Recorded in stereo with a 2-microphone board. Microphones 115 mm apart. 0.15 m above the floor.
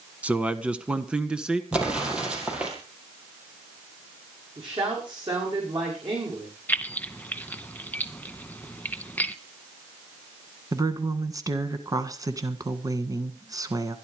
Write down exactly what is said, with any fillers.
So I've just one thing to say. The shouts sounded like English. The Bird Woman stared across the gentle waving swale.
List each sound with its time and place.
0.2 s a man speaking: 10° right (ahead or behind), 1.1 m
1.7 s an explosion: 10° right (ahead or behind), 4 m
4.6 s a woman speaking: 50° right (ahead or behind), 9.5 m
6.7 s keys jangling: 15° left (ahead or behind), 0.8 m
10.7 s a woman speaking: 30° right (ahead or behind), 1.7 m